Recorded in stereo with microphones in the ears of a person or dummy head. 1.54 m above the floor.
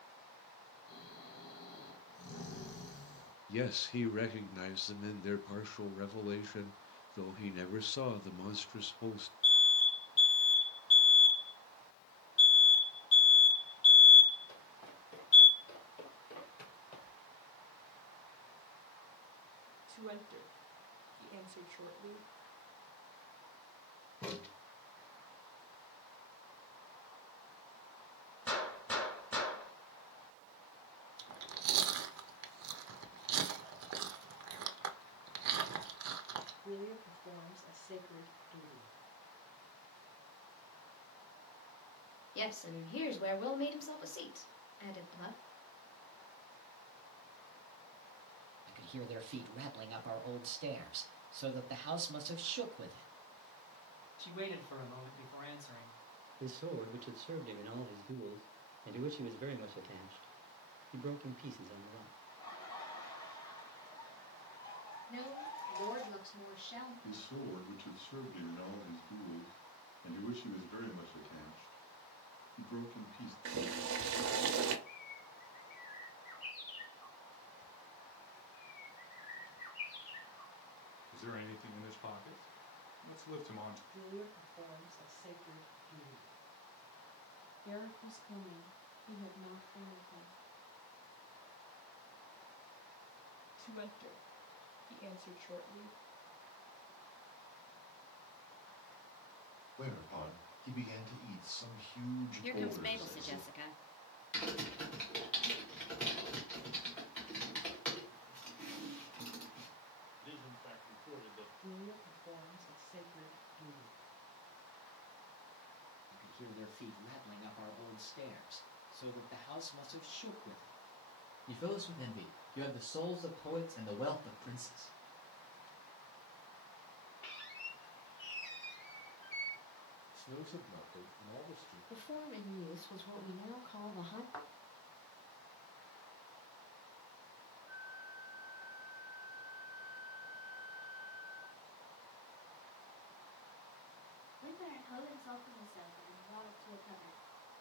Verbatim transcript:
Yes, he recognized them in their partial revelation, though he never saw the monstrous host. To enter, he answered shortly. William performs a sacred duty. Yes, and here's where Will made himself a seat, added Puff. I could hear their feet rattling up our old stairs, so that the house must have shook with it. She waited for a moment before answering. His sword, which had served him in all his duels, and to which he was very much attached, he broke in pieces on the rock. No, Lord looks more shell. His sword, which had served him in all his duels, and to which he was very much attached, he broke in pieces. Is there anything in his pockets? Let's lift him on. Julia performs a sacred duty. Eric was coming. He had not anything. To enter, he answered shortly. Whereupon he began to eat some huge Here comes Mabel, said Jessica. It is in fact reported that Julia performs a sacred duty. You could hear their feet rattling up our old stairs, so that the house must have shook with it. You fill us with envy. You have the souls of poets and the wealth of princes. Snows had melted, and all the streets. The form in use was what we now call the hut. Whitmer held himself to himself and walked to a cupboard.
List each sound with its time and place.
0.9 s snoring: 65° left (ahead or behind), 1.5 m
3.5 s a man speaking: 65° left (ahead or behind), 0.5 m
9.4 s an alarm: 60° left (ahead or behind), 1.7 m
14.5 s footsteps: 50° left (ahead or behind), 3 m; by 17.2 s 40° left (ahead or behind), 2.5 m
19.9 s a woman speaking: 50° right (ahead or behind), 0.6 m
24.2 s a crack: 15° left (ahead or behind), 0.8 m
28.5 s a gunshot: 10° left (ahead or behind), 1.5 m
31.2 s chewing: 70° right (ahead or behind), 0.6 m
36.6 s a woman speaking: 65° left (ahead or behind), 2.5 m
42.4 s a woman speaking: 75° left (ahead or behind), 1.4 m
48.7 s a man speaking: 60° right (ahead or behind), 0.9 m
54.2 s a man speaking: 75° left (ahead or behind), 1.8 m
56.4 s a man speaking: 40° right (ahead or behind), 0.8 m
62.3 s laughter: 20° left (ahead or behind), 1.1 m
65.1 s a woman speaking: 50° left (ahead or behind), 2 m
67.0 s a man speaking: 65° left (ahead or behind), 2.5 m
73.5 s boiling: 65° right (ahead or behind), 0.7 m
74.9 s a bird: 35° left (ahead or behind), 1.7 m
81.1 s a man speaking: 55° left (ahead or behind), 1.3 m
83.9 s a woman speaking: centre (ahead or behind), 1.7 m
87.7 s a woman speaking: 60° left (ahead or behind), 1.5 m
93.6 s a woman speaking: 50° left (ahead or behind), 1.7 m
99.8 s a man speaking: 65° left (ahead or behind), 2.5 m
102.4 s a woman speaking: 40° left (ahead or behind), 0.7 m
104.3 s typing on a keyboard: 5° left (ahead or behind), 1.5 m
110.2 s a man speaking: 5° left (ahead or behind), 1.9 m
111.6 s a woman speaking: 5° right (ahead or behind), 1.1 m
116.1 s a man speaking: 60° left (ahead or behind), 1.4 m
121.5 s a man speaking: 20° left (ahead or behind), 0.9 m
127.2 s a squeak: 10° left (ahead or behind), 1.1 m
130.1 s a man speaking: 35° left (ahead or behind), 0.7 m
131.9 s a woman speaking: 25° left (ahead or behind), 0.9 m
134.3 s a thud: 20° left (ahead or behind), 1.5 m
137.7 s a flute: 60° left (ahead or behind), 2 m
144.4 s a woman speaking: 65° left (ahead or behind), 2.5 m